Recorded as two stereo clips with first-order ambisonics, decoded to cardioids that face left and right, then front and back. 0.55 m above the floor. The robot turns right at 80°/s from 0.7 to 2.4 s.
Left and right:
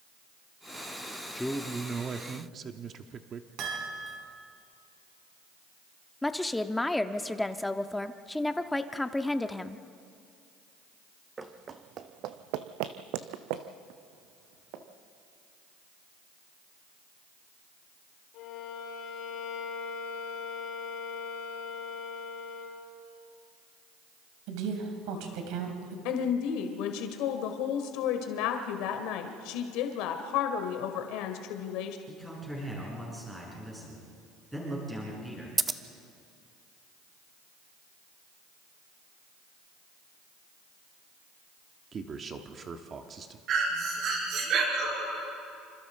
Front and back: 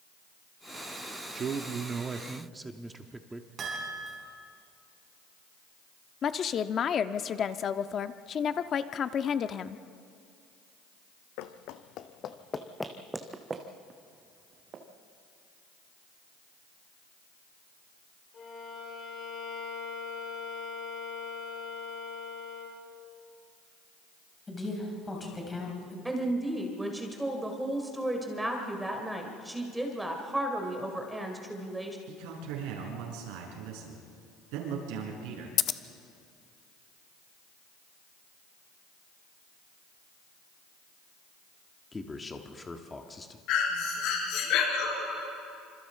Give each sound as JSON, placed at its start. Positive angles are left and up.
{"t": 1.4, "sound": "a man speaking", "azimuth_deg": 165, "distance_m": 0.8}
{"t": 3.6, "sound": "a chime", "azimuth_deg": -125, "distance_m": 6.0}
{"t": 6.2, "sound": "a woman speaking", "azimuth_deg": 15, "distance_m": 0.6}
{"t": 11.4, "sound": "running footsteps", "azimuth_deg": -15, "distance_m": 1.4}
{"t": 18.3, "sound": "a violin", "azimuth_deg": 50, "distance_m": 6.0}
{"t": 24.5, "sound": "a woman speaking", "azimuth_deg": -80, "distance_m": 3.5}
{"t": 26.1, "sound": "a woman speaking", "azimuth_deg": 95, "distance_m": 2.0}
{"t": 32.1, "sound": "a man speaking", "azimuth_deg": -175, "distance_m": 6.5}
{"t": 35.6, "sound": "scissors", "azimuth_deg": -25, "distance_m": 0.7}
{"t": 41.9, "sound": "a man speaking", "azimuth_deg": -65, "distance_m": 1.2}
{"t": 43.5, "sound": "breathing", "azimuth_deg": -35, "distance_m": 4.5}